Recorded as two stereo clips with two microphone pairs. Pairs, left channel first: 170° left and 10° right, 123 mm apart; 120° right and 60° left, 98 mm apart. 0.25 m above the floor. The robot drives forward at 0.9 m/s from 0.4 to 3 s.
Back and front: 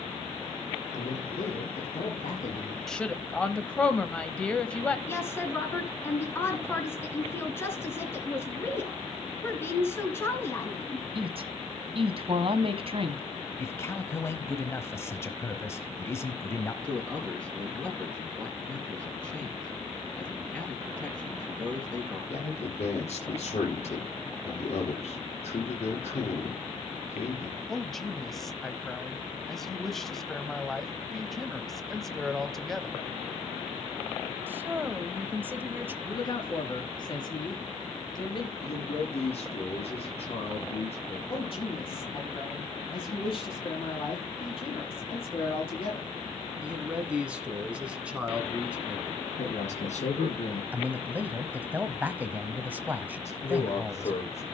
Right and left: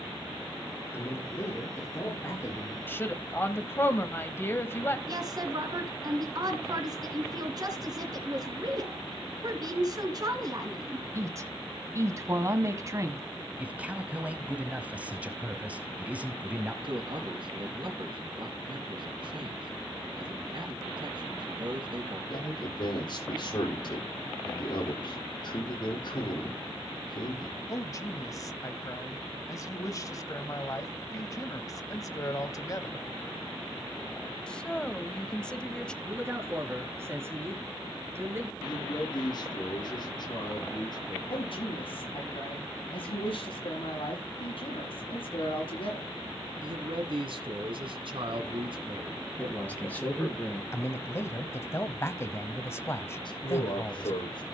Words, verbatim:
A minute later, it fell back again. Should have gone to Cromer, my dear, if you had... Yes, said Robert, and the odd part is that you feel just as if it was real. We're being so jolly, I mean. Eat. Eat while I make drink. If calico ain't good enough for such a purpose, it isn't good enough to others like lepers and black panthers and chains, as an added protection to those they guard. Then it advanced with certainty, and the others, true to their training, came in. Oh, genius, I cried. As you wish to spare my life, be generous and spare it altogether. So, you consider your... Look out for her, says he. Timid, you read these scrolls as a child reads books. Oh, genius, I cried. As you wish to spare my life, be generous and spare it altogether. He had read these stories as a child reads books, but lost his sober brain. A minute later, it fell back again with a splash. Then all was over.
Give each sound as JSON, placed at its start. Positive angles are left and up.
{"t": 0.9, "sound": "a man speaking", "azimuth_deg": 175, "distance_m": 3.5}
{"t": 2.9, "sound": "a woman speaking", "azimuth_deg": -115, "distance_m": 1.0}
{"t": 5.1, "sound": "a woman speaking", "azimuth_deg": 105, "distance_m": 4.0}
{"t": 11.2, "sound": "a woman speaking", "azimuth_deg": 10, "distance_m": 1.6}
{"t": 13.6, "sound": "a man speaking", "azimuth_deg": 125, "distance_m": 1.4}
{"t": 16.8, "sound": "a man speaking", "azimuth_deg": 90, "distance_m": 4.5}
{"t": 22.3, "sound": "a man speaking", "azimuth_deg": -165, "distance_m": 8.0}
{"t": 27.7, "sound": "a man speaking", "azimuth_deg": -105, "distance_m": 1.1}
{"t": 34.5, "sound": "a woman speaking", "azimuth_deg": -60, "distance_m": 0.9}
{"t": 36.0, "sound": "a man speaking", "azimuth_deg": 120, "distance_m": 4.0}
{"t": 38.6, "sound": "a man speaking", "azimuth_deg": -160, "distance_m": 4.5}
{"t": 41.3, "sound": "a man speaking", "azimuth_deg": -150, "distance_m": 7.0}
{"t": 46.6, "sound": "a man speaking", "azimuth_deg": 70, "distance_m": 2.0}
{"t": 49.4, "sound": "a man speaking", "azimuth_deg": 165, "distance_m": 4.0}
{"t": 50.7, "sound": "a man speaking", "azimuth_deg": -80, "distance_m": 1.1}
{"t": 53.2, "sound": "a man speaking", "azimuth_deg": -160, "distance_m": 9.5}